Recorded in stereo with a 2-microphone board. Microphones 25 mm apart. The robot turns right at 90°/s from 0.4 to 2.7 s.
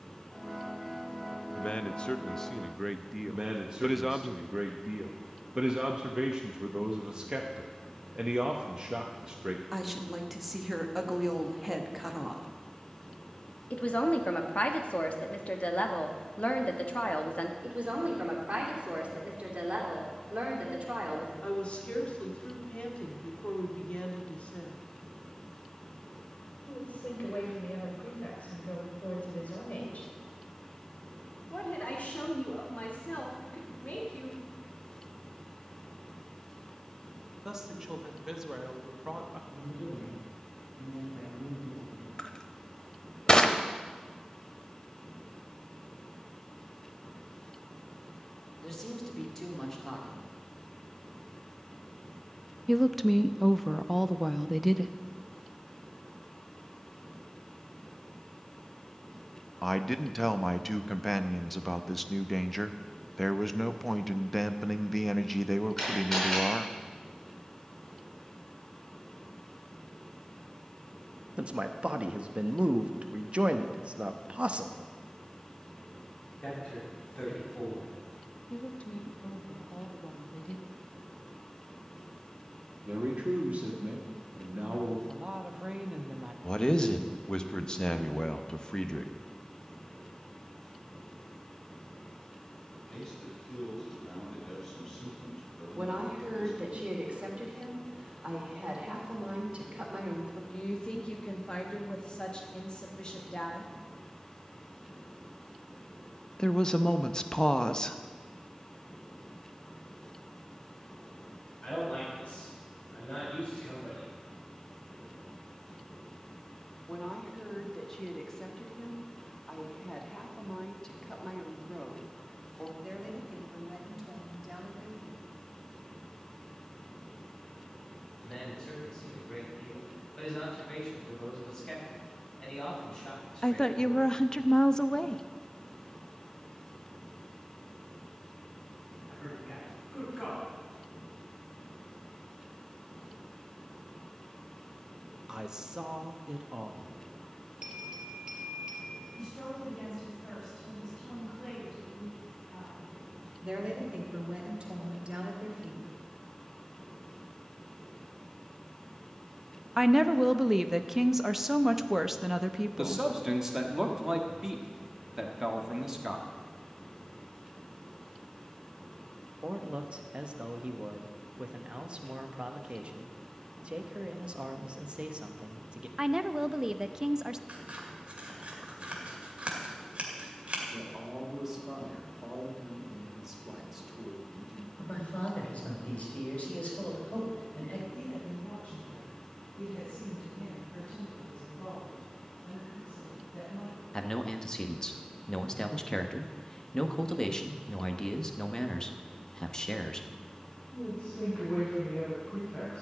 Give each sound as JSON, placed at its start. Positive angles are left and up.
{"t": 1.6, "sound": "a man speaking", "azimuth_deg": 80, "distance_m": 0.5}
{"t": 3.3, "sound": "a man speaking", "side_deg": -30, "distance_m": 0.8}
{"t": 9.7, "sound": "a woman speaking", "side_deg": -5, "distance_m": 1.2}
{"t": 13.7, "sound": "a woman speaking", "side_deg": 65, "distance_m": 1.2}
{"t": 17.6, "sound": "a woman speaking", "side_deg": -50, "distance_m": 2.5}
{"t": 21.4, "sound": "a woman speaking", "side_deg": 55, "distance_m": 1.8}
{"t": 26.6, "sound": "a woman speaking", "side_deg": 70, "distance_m": 2.5}
{"t": 31.5, "sound": "a woman speaking", "side_deg": 65, "distance_m": 2.0}
{"t": 37.5, "sound": "a woman speaking", "side_deg": -15, "distance_m": 1.2}
{"t": 39.5, "sound": "a man speaking", "side_deg": 15, "distance_m": 4.5}
{"t": 42.2, "sound": "crushing", "side_deg": 25, "distance_m": 0.8}
{"t": 48.6, "sound": "a man speaking", "side_deg": 15, "distance_m": 2.0}
{"t": 52.7, "sound": "a woman speaking", "side_deg": 5, "distance_m": 0.5}
{"t": 59.6, "sound": "a man speaking", "side_deg": 5, "distance_m": 0.6}
{"t": 65.8, "sound": "a camera shutter", "side_deg": 10, "distance_m": 5.5}
{"t": 71.4, "sound": "a man speaking", "side_deg": -45, "distance_m": 0.7}
{"t": 76.4, "sound": "a man speaking", "side_deg": 40, "distance_m": 5.0}
{"t": 78.5, "sound": "a woman speaking", "side_deg": 55, "distance_m": 1.1}
{"t": 82.8, "sound": "a man speaking", "side_deg": -65, "distance_m": 1.6}
{"t": 85.1, "sound": "a woman speaking", "side_deg": -30, "distance_m": 1.1}
{"t": 86.4, "sound": "a man speaking", "side_deg": 35, "distance_m": 0.9}
{"t": 92.7, "sound": "a man speaking", "side_deg": 15, "distance_m": 5.5}
{"t": 95.8, "sound": "a woman speaking", "side_deg": -45, "distance_m": 2.5}
{"t": 100.5, "sound": "a woman speaking", "side_deg": 35, "distance_m": 0.9}
{"t": 106.4, "sound": "a woman speaking", "side_deg": 30, "distance_m": 0.6}
{"t": 111.6, "sound": "a man speaking", "side_deg": 45, "distance_m": 4.5}
{"t": 116.9, "sound": "a woman speaking", "side_deg": 20, "distance_m": 1.6}
{"t": 122.8, "sound": "a woman speaking", "side_deg": -5, "distance_m": 2.5}
{"t": 128.2, "sound": "a man speaking", "side_deg": 25, "distance_m": 5.0}
{"t": 133.4, "sound": "a woman speaking", "side_deg": 30, "distance_m": 0.5}
{"t": 139.1, "sound": "a man speaking", "side_deg": 15, "distance_m": 6.0}
{"t": 145.3, "sound": "a man speaking", "side_deg": -25, "distance_m": 1.0}
{"t": 147.6, "sound": "a bell", "side_deg": -30, "distance_m": 3.0}
{"t": 149.1, "sound": "a woman speaking", "side_deg": 20, "distance_m": 6.0}
{"t": 153.4, "sound": "a woman speaking", "side_deg": -40, "distance_m": 2.5}
{"t": 159.8, "sound": "a woman speaking", "side_deg": -10, "distance_m": 0.6}
{"t": 162.8, "sound": "a man speaking", "side_deg": -15, "distance_m": 1.4}
{"t": 169.4, "sound": "a man speaking", "side_deg": -45, "distance_m": 0.9}
{"t": 176.0, "sound": "a woman speaking", "side_deg": -20, "distance_m": 0.5}
{"t": 177.5, "sound": "scissors", "side_deg": -50, "distance_m": 2.5}
{"t": 180.7, "sound": "a man speaking", "side_deg": -10, "distance_m": 2.5}
{"t": 184.8, "sound": "a man speaking", "side_deg": 60, "distance_m": 3.5}
{"t": 187.9, "sound": "a woman speaking", "side_deg": 25, "distance_m": 4.5}
{"t": 193.9, "sound": "a man speaking", "side_deg": 25, "distance_m": 0.9}
{"t": 200.7, "sound": "a woman speaking", "side_deg": 30, "distance_m": 4.0}